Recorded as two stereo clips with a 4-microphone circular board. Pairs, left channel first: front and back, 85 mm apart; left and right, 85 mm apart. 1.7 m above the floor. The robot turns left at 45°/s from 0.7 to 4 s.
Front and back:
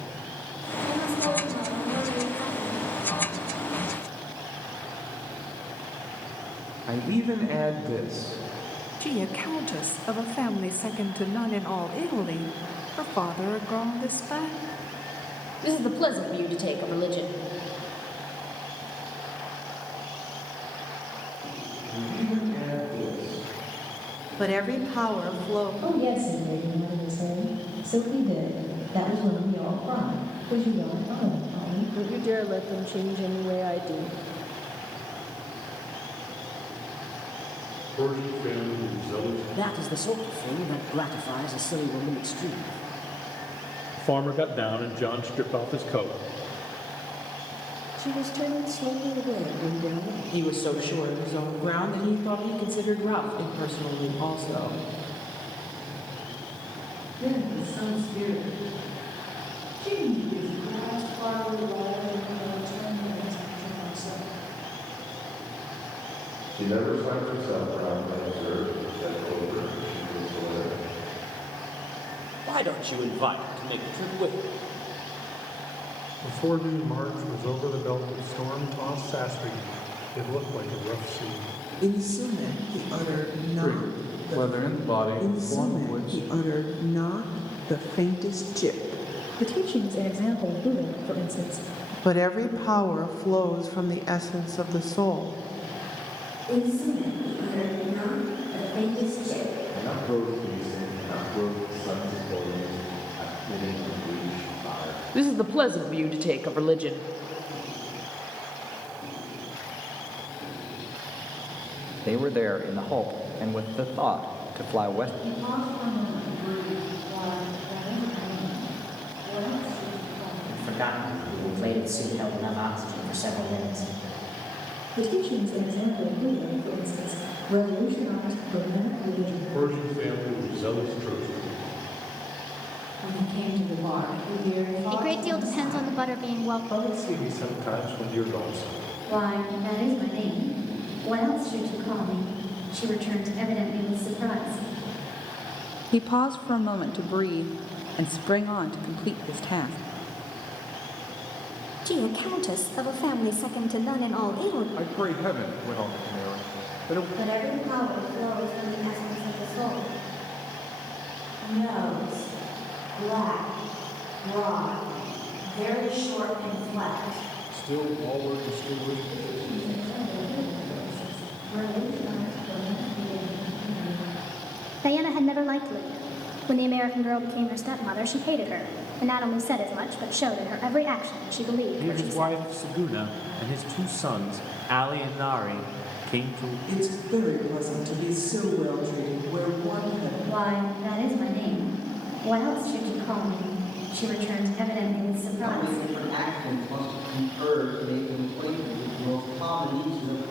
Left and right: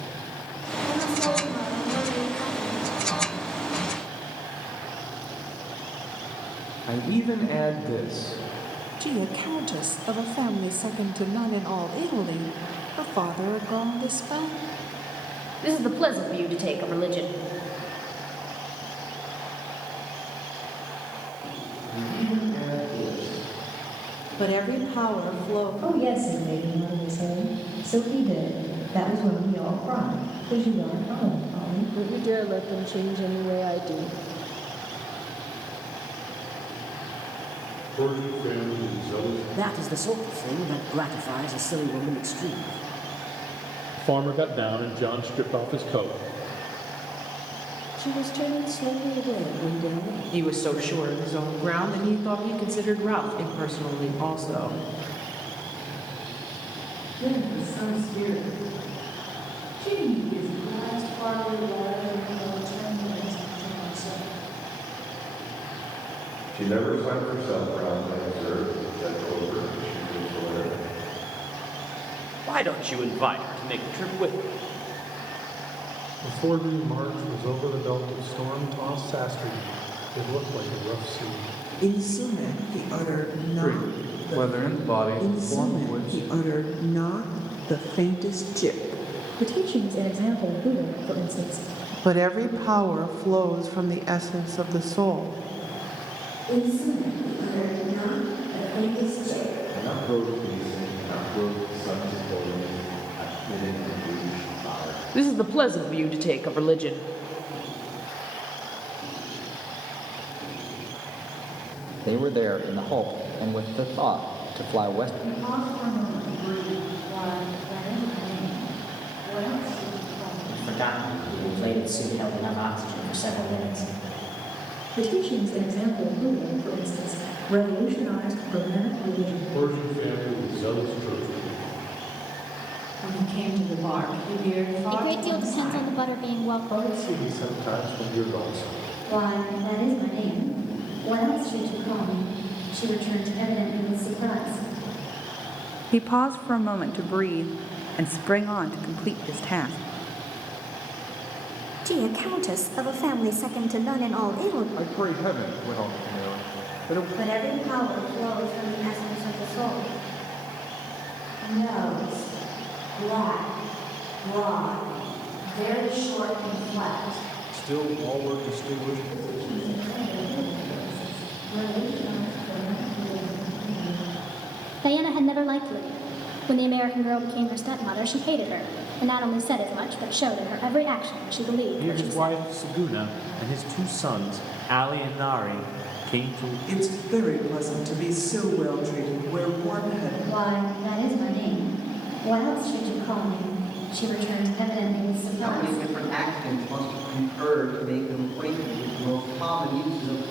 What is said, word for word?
I even add this. She, a countess of a family second to none in all Italy, her father a grand Espagne. This is the pleasant view to take of religion. I even add this. But every power flows. Oh yes, said Lady Mother said. So he did. That was when we all cried. Because you are at home, Polly. Don't you dare let them change any way I do. That is the sort of thing that gratifies a silly woman extremely. The farmer got down and John stripped off his coat. She was turning slowly away one day. He was so sure of his own ground that he thought he considered Ralph impersonally also. Then the sun spirit. Gee, is the last farmer alive and I'll turn the rest to myself. She never finds herself around I observed, said Clover, she was hilarious. Why don't you invite her to make the trip with you? The four-day march was over the belt of storm-tossed sastrugi. It looked like a rough sea. In summe, he uttered not the, whether in the body, in summe, he uttered not the faintest chip. The teachings and example of Buddha, for instance. But every power flows from the essence of the soul. In summe, he uttered not the faintest chip. And upward pleasing, and upward the sun's holiness, at hidden and bluish fire. This is the pleasant view to take of religion. They were there in the hope and with the thought to fly west. Forgotten. We played it soon held enough oxygen for several minutes. The teachings and example of Buddha, for instance, revolutionized Brahmanic religion. Persian family with zealous church. When he came to the mark, he very far. A great deal depends on the butter being well coated. I see me sometimes when you're lonesome. Why, that is my name. What else should you call me? She returned evidently with surprise. He paused for a moment to breathe and sprang on to complete his task. Gee, a countess of a family second to none in all Italy. I pray heaven, went on Mary. But, it... but every power flows from the essence of the soul. Nose, black, broad, very short and flat. Still all were distinguished. Diana had never liked Lydia. When the American girl became her stepmother, she hated her, and not only said as much, but showed in her every action that she believed. Here his wife, Saguna, and his two sons, Ali and Nari, came to... It's very pleasant to be so well treated where one had... Why, that is my name. What else should you call me? She returned evidently with surprise. How many different actions must be conferred to make them acquainted with the most common uses of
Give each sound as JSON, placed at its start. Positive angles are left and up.
{"t": 0.9, "sound": "a woman speaking", "azimuth_deg": -160, "distance_m": 3.5}
{"t": 6.9, "sound": "a man speaking", "azimuth_deg": 130, "distance_m": 1.2}
{"t": 9.0, "sound": "a woman speaking", "azimuth_deg": -70, "distance_m": 0.8}
{"t": 15.6, "sound": "a woman speaking", "azimuth_deg": -15, "distance_m": 1.6}
{"t": 21.9, "sound": "a man speaking", "azimuth_deg": 105, "distance_m": 5.0}
{"t": 24.4, "sound": "a woman speaking", "azimuth_deg": 90, "distance_m": 1.3}
{"t": 25.8, "sound": "a woman speaking", "azimuth_deg": -150, "distance_m": 2.0}
{"t": 31.9, "sound": "a woman speaking", "azimuth_deg": -120, "distance_m": 0.7}
{"t": 38.0, "sound": "a man speaking", "azimuth_deg": 65, "distance_m": 5.0}
{"t": 39.6, "sound": "a man speaking", "azimuth_deg": -35, "distance_m": 0.8}
{"t": 44.0, "sound": "a man speaking", "azimuth_deg": -60, "distance_m": 0.7}
{"t": 48.0, "sound": "a woman speaking", "azimuth_deg": 130, "distance_m": 1.3}
{"t": 50.3, "sound": "a woman speaking", "azimuth_deg": 10, "distance_m": 2.0}
{"t": 57.2, "sound": "a woman speaking", "azimuth_deg": 110, "distance_m": 5.5}
{"t": 60.6, "sound": "a woman speaking", "azimuth_deg": 145, "distance_m": 7.0}
{"t": 66.5, "sound": "a man speaking", "azimuth_deg": 155, "distance_m": 6.5}
{"t": 72.5, "sound": "a man speaking", "azimuth_deg": -165, "distance_m": 1.1}
{"t": 76.2, "sound": "a man speaking", "azimuth_deg": -55, "distance_m": 1.6}
{"t": 81.8, "sound": "a woman speaking", "azimuth_deg": 135, "distance_m": 2.0}
{"t": 83.6, "sound": "a man speaking", "azimuth_deg": 35, "distance_m": 1.8}
{"t": 85.2, "sound": "a woman speaking", "azimuth_deg": 40, "distance_m": 0.8}
{"t": 89.4, "sound": "a woman speaking", "azimuth_deg": -65, "distance_m": 1.2}
{"t": 92.0, "sound": "a woman speaking", "azimuth_deg": -45, "distance_m": 0.9}
{"t": 96.5, "sound": "a woman speaking", "azimuth_deg": 90, "distance_m": 7.0}
{"t": 99.7, "sound": "a man speaking", "azimuth_deg": 60, "distance_m": 2.5}
{"t": 105.2, "sound": "a woman speaking", "azimuth_deg": 135, "distance_m": 0.6}
{"t": 112.1, "sound": "a man speaking", "azimuth_deg": -110, "distance_m": 1.0}
{"t": 115.2, "sound": "a woman speaking", "azimuth_deg": 115, "distance_m": 6.0}
{"t": 117.1, "sound": "a woman speaking", "azimuth_deg": 175, "distance_m": 4.0}
{"t": 120.5, "sound": "a man speaking", "azimuth_deg": 125, "distance_m": 4.0}
{"t": 125.0, "sound": "a woman speaking", "azimuth_deg": -175, "distance_m": 5.0}
{"t": 129.5, "sound": "a man speaking", "azimuth_deg": 100, "distance_m": 5.0}
{"t": 133.0, "sound": "a woman speaking", "azimuth_deg": 180, "distance_m": 4.0}
{"t": 134.9, "sound": "a woman speaking", "azimuth_deg": 100, "distance_m": 0.8}
{"t": 136.7, "sound": "a man speaking", "azimuth_deg": 55, "distance_m": 2.5}
{"t": 139.1, "sound": "a woman speaking", "azimuth_deg": 95, "distance_m": 5.0}
{"t": 145.9, "sound": "a woman speaking", "azimuth_deg": 25, "distance_m": 0.6}
{"t": 151.8, "sound": "a woman speaking", "azimuth_deg": -35, "distance_m": 1.1}
{"t": 154.8, "sound": "a man speaking", "azimuth_deg": 55, "distance_m": 0.8}
{"t": 157.2, "sound": "a woman speaking", "azimuth_deg": 155, "distance_m": 3.5}
{"t": 161.4, "sound": "a woman speaking", "azimuth_deg": 95, "distance_m": 6.0}
{"t": 167.5, "sound": "a man speaking", "azimuth_deg": 0, "distance_m": 2.5}
{"t": 169.1, "sound": "a woman speaking", "azimuth_deg": 90, "distance_m": 6.0}
{"t": 174.8, "sound": "a woman speaking", "azimuth_deg": -125, "distance_m": 1.2}
{"t": 181.8, "sound": "a man speaking", "azimuth_deg": -130, "distance_m": 0.9}
{"t": 186.7, "sound": "a woman speaking", "azimuth_deg": 180, "distance_m": 3.0}
{"t": 190.3, "sound": "a woman speaking", "azimuth_deg": 110, "distance_m": 3.5}
{"t": 195.4, "sound": "a man speaking", "azimuth_deg": -175, "distance_m": 5.0}